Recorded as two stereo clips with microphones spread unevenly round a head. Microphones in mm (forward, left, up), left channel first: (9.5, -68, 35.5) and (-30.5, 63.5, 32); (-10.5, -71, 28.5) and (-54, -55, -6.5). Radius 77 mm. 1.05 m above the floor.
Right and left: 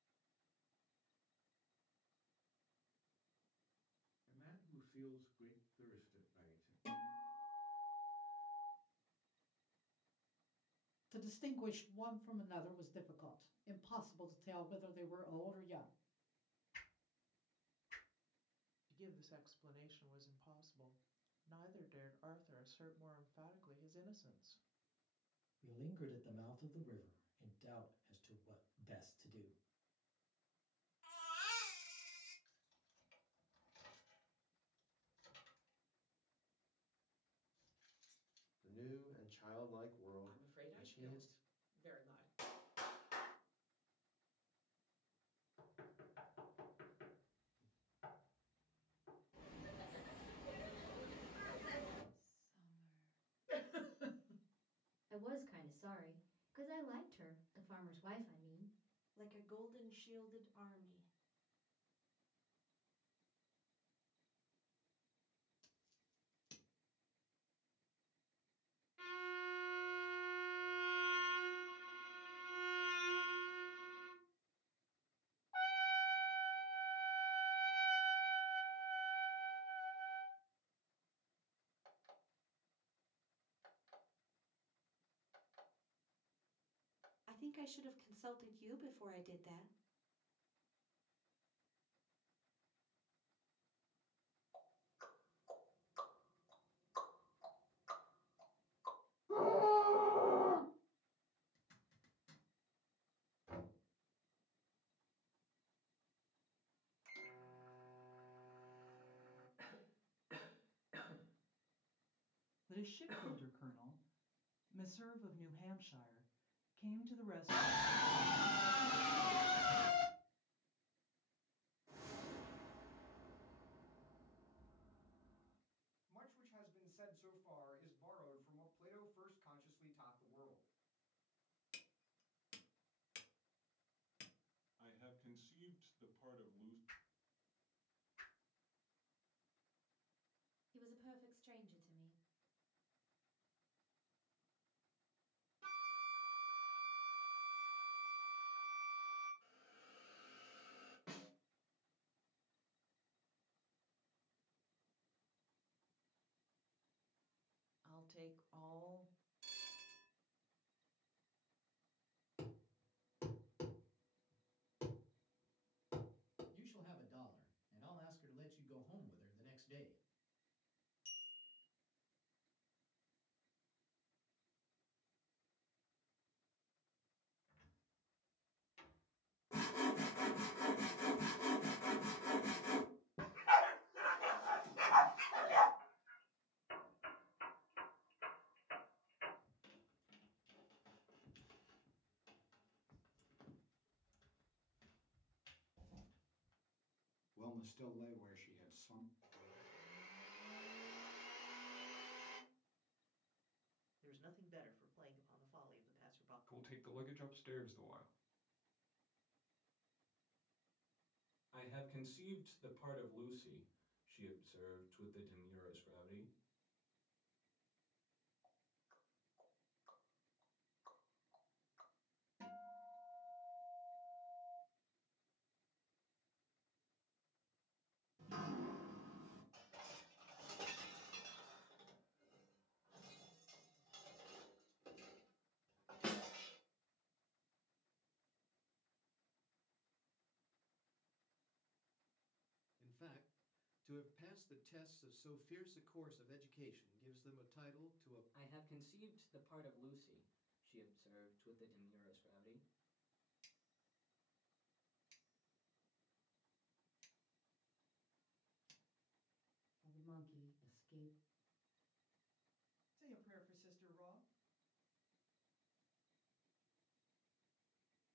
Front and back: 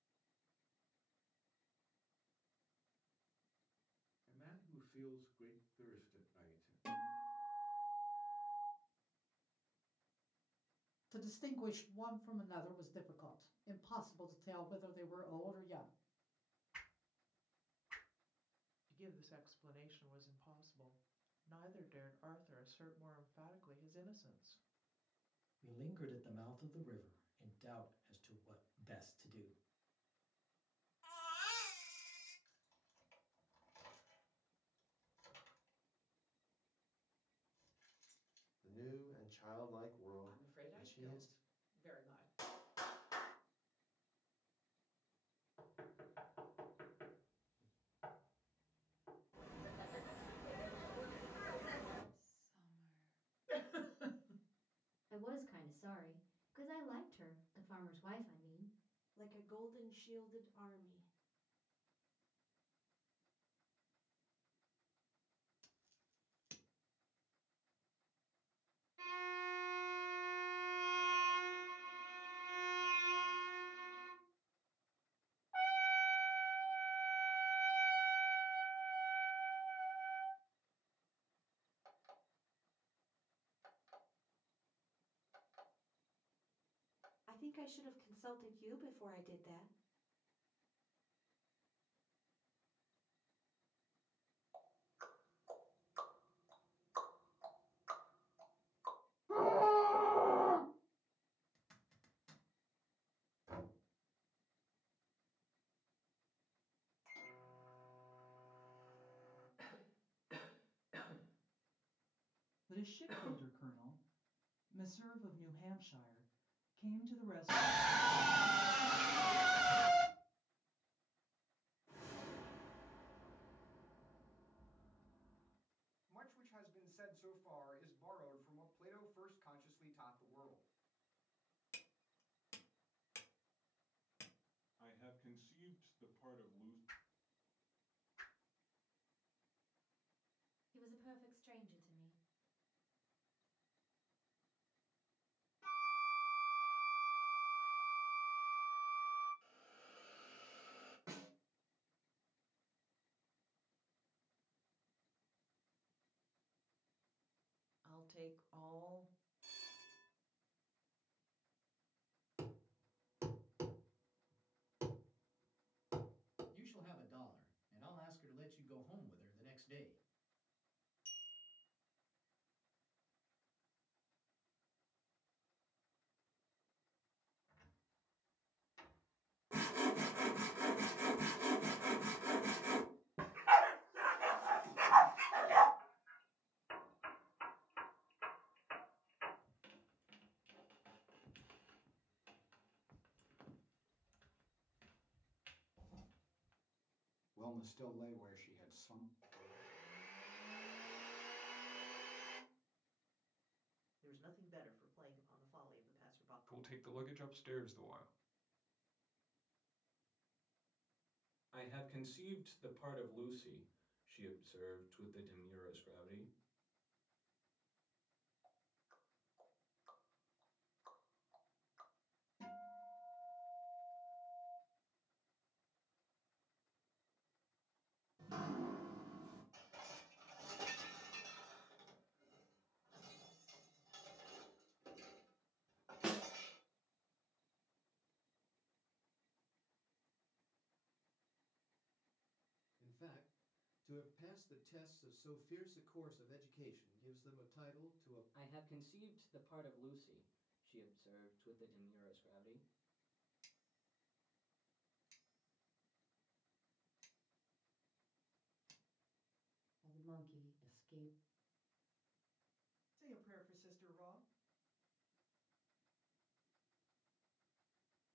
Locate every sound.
4.3 s a man speaking: 100° right, 1.1 m
6.8 s a guitar: 125° right, 1.1 m
11.1 s a man speaking: 30° right, 0.5 m
16.7 s a whoosh: 105° right, 1.7 m
18.9 s a woman speaking: 165° left, 0.6 m
25.6 s a man speaking: 110° right, 1.5 m
31.0 s a baby crying: 35° right, 0.9 m
32.5 s keys jangling: 50° right, 1.2 m
38.6 s a man speaking: 40° right, 0.8 m
40.3 s a woman speaking: 115° left, 0.9 m
42.4 s a clap: 35° right, 0.9 m
45.6 s knocking: 75° right, 0.8 m
49.3 s laughter: 80° right, 1.1 m
52.1 s whispering: 115° right, 1.4 m
53.5 s a giggle: 90° right, 1.1 m
55.1 s a woman speaking: 65° left, 0.8 m
59.2 s a woman speaking: 5° left, 0.6 m
65.6 s scissors: 125° right, 0.5 m
69.0 s a violin: 170° right, 1.2 m
75.5 s a trumpet: 10° right, 0.7 m
81.8 s an alarm clock: 170° left, 1.1 m
87.3 s a woman speaking: 70° left, 0.6 m
94.5 s ticking: 130° right, 1.0 m
99.3 s a scream: 135° right, 1.0 m
101.5 s a zipper: 80° right, 0.8 m
103.5 s knocking: 175° right, 0.9 m
107.0 s a microwave: 90° left, 0.6 m
109.6 s a cough: 165° left, 0.8 m
112.7 s a woman speaking: 5° left, 0.8 m
117.5 s a scream: 125° right, 1.2 m
121.9 s a whoosh: 65° left, 0.7 m
126.1 s a man speaking: 115° right, 1.5 m
131.7 s hammering: 45° right, 0.5 m
134.8 s a man speaking: 70° left, 1.0 m
136.9 s a whoosh: 45° right, 1.3 m
140.7 s a woman speaking: 150° left, 1.0 m
145.6 s a flute: 80° left, 1.0 m
149.4 s a hiss: 85° right, 0.7 m
151.1 s a snare drum: 160° right, 0.8 m
157.8 s a woman speaking: 175° right, 0.6 m
159.4 s a bell: 100° left, 0.5 m
162.4 s a thud: 135° right, 0.6 m
166.5 s a man speaking: 110° right, 1.6 m
171.1 s a clink: 45° right, 1.1 m
177.5 s a cupboard door: 40° right, 1.1 m
179.5 s sawing: 145° right, 0.8 m
183.2 s a dog barking: 110° right, 0.7 m
185.8 s hammering: 40° right, 1.2 m
189.4 s a squeak: 135° right, 0.6 m
195.8 s a toilet flushing: 100° left, 0.9 m
197.4 s a man speaking: 50° right, 0.8 m
199.2 s a blender: 100° right, 1.4 m
204.0 s a man speaking: 145° left, 0.7 m
206.5 s a man speaking: 150° right, 0.8 m
211.5 s a man speaking: 110° right, 1.4 m
218.4 s ticking: 150° right, 0.9 m
222.4 s a guitar: 35° left, 0.8 m
228.2 s dripping: 135° left, 0.7 m
229.5 s dishes clattering: 175° left, 1.2 m
236.0 s a snare drum: 155° right, 0.7 m
242.8 s a man speaking: 5° left, 0.5 m
248.3 s a man speaking: 5° right, 0.8 m
253.4 s scissors: 170° left, 1.3 m
259.8 s a woman speaking: 150° right, 0.8 m
263.0 s a man speaking: 175° left, 1.3 m